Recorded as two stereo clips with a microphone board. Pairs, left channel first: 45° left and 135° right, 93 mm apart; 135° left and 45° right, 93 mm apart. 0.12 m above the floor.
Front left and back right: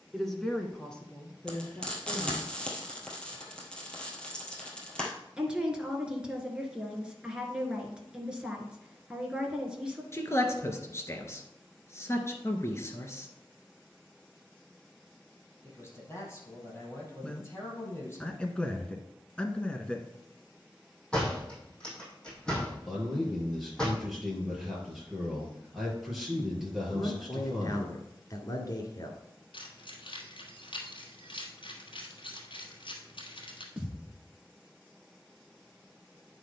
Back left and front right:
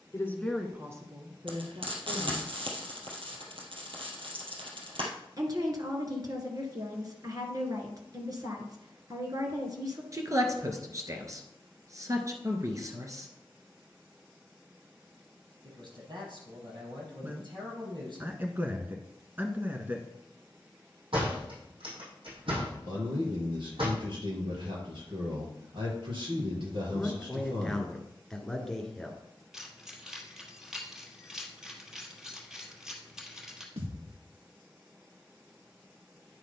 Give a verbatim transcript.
It is very possible that it affects women. Enter into all the details of your feelings. I have no right, and besides, I regard that as useless. She collects postage stamps. Such a resource. It was to that school that I went when well, the terrible news. I am glad of it. I'm glad of it. On leaving this interesting but hapless girl, I have proceeded to the house of Stefano at Ludgate Hill.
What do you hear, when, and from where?
0.1 s a woman speaking: 130° left, 1.2 m; by 2.5 s 40° right, 3 m
1.5 s frying: 35° right, 2.5 m
5.4 s a woman speaking: 60° right, 1.7 m
10.1 s a man speaking: 5° right, 1.7 m
15.6 s a man speaking: 20° right, 4 m
17.2 s a man speaking: 15° right, 1.2 m
21.1 s a door slam: 35° right, 4 m
22.9 s a man speaking: 50° right, 3 m
26.9 s a man speaking: 50° left, 1.6 m
29.5 s keys jangling: 40° left, 2 m
33.8 s a thud: 65° right, 3 m